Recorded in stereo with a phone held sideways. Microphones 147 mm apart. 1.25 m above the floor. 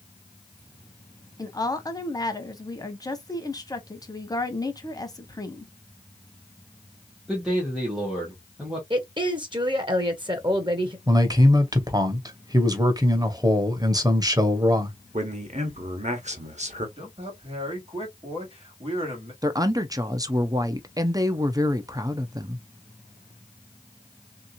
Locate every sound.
1.4 s a woman speaking: 25° left (ahead or behind), 0.9 m
7.3 s a man speaking: 5° right (ahead or behind), 1.5 m
8.9 s a woman speaking: 30° right (ahead or behind), 0.7 m
11.1 s a man speaking: 25° right (ahead or behind), 0.9 m
15.1 s a man speaking: 50° right (ahead or behind), 1.0 m
17.0 s a man speaking: 40° right (ahead or behind), 2 m
19.4 s a woman speaking: 25° right (ahead or behind), 0.5 m